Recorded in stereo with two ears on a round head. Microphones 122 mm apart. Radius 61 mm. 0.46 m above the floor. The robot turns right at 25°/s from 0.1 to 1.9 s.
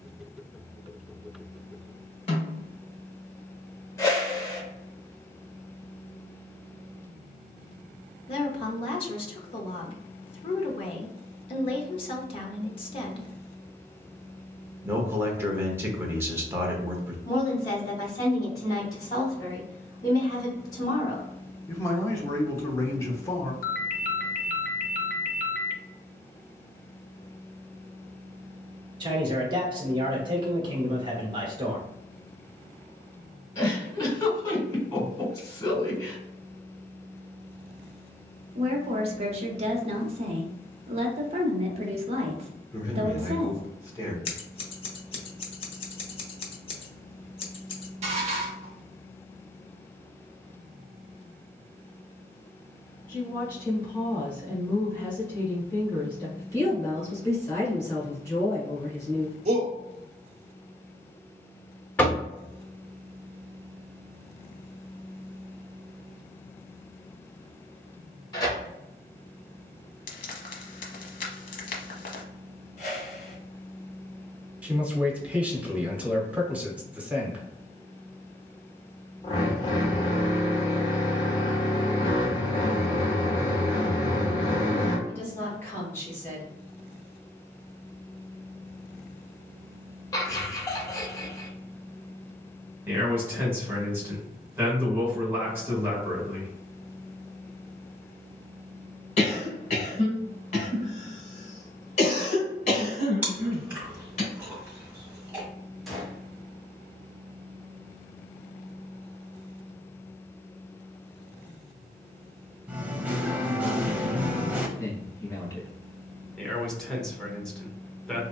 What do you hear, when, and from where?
2.3 s a snare drum: 45° left (ahead or behind), 1.7 m
4.0 s a whoosh: 25° left (ahead or behind), 1.5 m
8.3 s a woman speaking: 40° left (ahead or behind), 0.9 m
14.8 s a man speaking: 15° right (ahead or behind), 0.9 m
17.2 s a woman speaking: 25° left (ahead or behind), 1.9 m
21.7 s a man speaking: 20° left (ahead or behind), 0.8 m
23.6 s a ringtone: 80° left, 1.0 m
29.0 s a man speaking: 35° right (ahead or behind), 1.5 m
33.5 s a giggle: 25° left (ahead or behind), 1.9 m
38.5 s a woman speaking: 45° right (ahead or behind), 1.0 m
42.7 s a man speaking: 25° left (ahead or behind), 1.2 m
44.2 s scissors: 40° left (ahead or behind), 0.8 m
48.0 s dishes clattering: 45° right (ahead or behind), 0.9 m
53.1 s a woman speaking: 15° left (ahead or behind), 1.5 m
56.4 s a woman speaking: 20° left (ahead or behind), 1.4 m
59.5 s a shout: 45° right (ahead or behind), 1.2 m
62.0 s knocking: 15° left (ahead or behind), 0.8 m
68.3 s tearing paper: 30° left (ahead or behind), 1.7 m
70.1 s frying: 60° left (ahead or behind), 0.9 m
72.8 s a whoosh: 60° left (ahead or behind), 1.9 m
74.6 s a man speaking: 10° right (ahead or behind), 1.1 m
79.2 s a drill: 35° left (ahead or behind), 1.0 m
85.1 s a woman speaking: 20° left (ahead or behind), 1.4 m
90.1 s laughter: 25° left (ahead or behind), 1.0 m
92.9 s a man speaking: 15° right (ahead or behind), 1.9 m
99.2 s a cough: 55° left (ahead or behind), 1.9 m
103.2 s chewing: 15° right (ahead or behind), 1.7 m
105.9 s a gunshot: centre (ahead or behind), 1.3 m
112.7 s singing: 15° right (ahead or behind), 0.6 m
114.8 s a man speaking: 25° left (ahead or behind), 1.5 m
116.4 s a man speaking: 5° left (ahead or behind), 1.0 m